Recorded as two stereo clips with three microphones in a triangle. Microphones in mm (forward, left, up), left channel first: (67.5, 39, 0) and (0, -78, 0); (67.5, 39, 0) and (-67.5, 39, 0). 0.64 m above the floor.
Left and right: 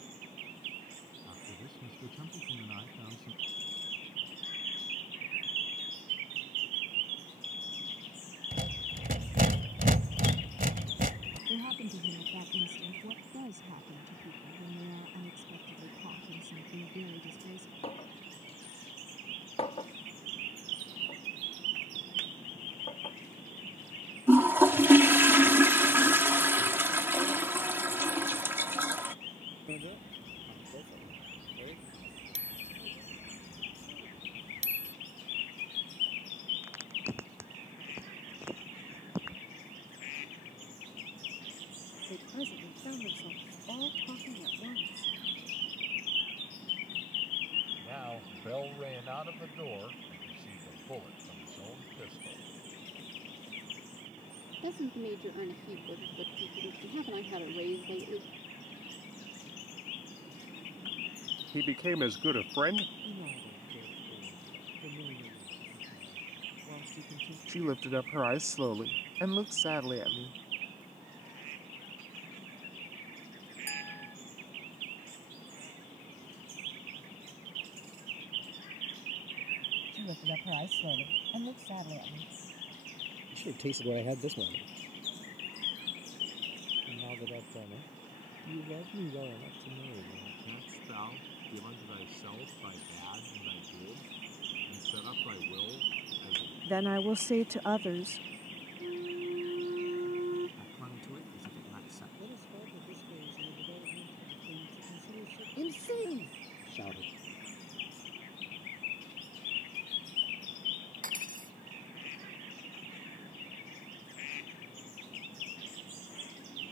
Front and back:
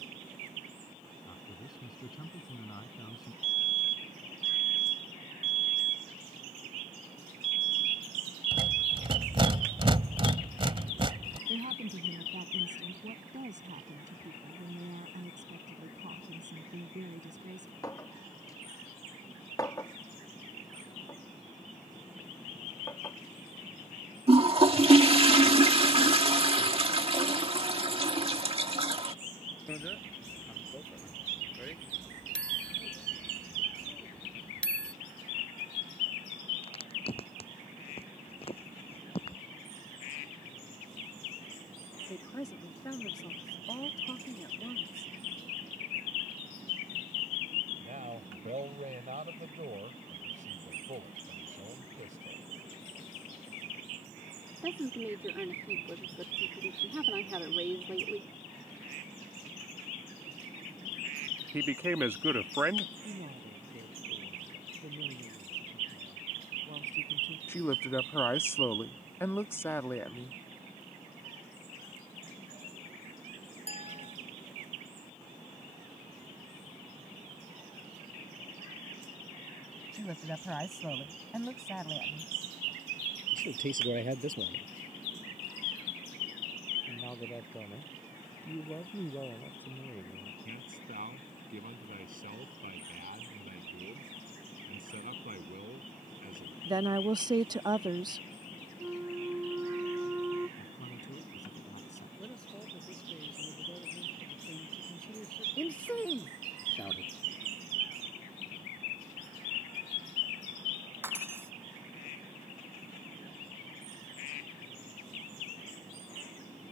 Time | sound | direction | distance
1.2 | a man speaking | 60° right | ?
3.4 | a fire alarm | 145° left | ?
8.5 | a rattle | 130° right | ?
11.5 | a woman speaking | 150° right | ?
17.8 | a clink | 55° left | ?
24.3 | a toilet flushing | 175° left | ?
29.7 | a bicycle bell | 80° right | ?
36.6 | a crack | 50° right | ?
42.1 | a woman speaking | 55° left | ?
47.8 | a man speaking | 160° left | ?
54.6 | a woman speaking | 110° right | ?
61.5 | a man speaking | 125° right | ?
63.0 | a woman speaking | 150° right | ?
67.5 | a man speaking | 65° right | ?
73.7 | a clink | 135° left | ?
79.9 | a man speaking | 90° right | ?
83.3 | a man speaking | 160° right | ?
86.9 | a man speaking | 80° right | ?
90.5 | a man speaking | 170° right | ?
96.7 | a woman speaking | 175° right | ?
98.8 | a flute | 110° right | ?
100.6 | a man speaking | 30° right | ?
102.2 | a man speaking | 85° right | ?
105.6 | a man speaking | 75° left | ?
111.0 | cutlery clinking | 105° right | ?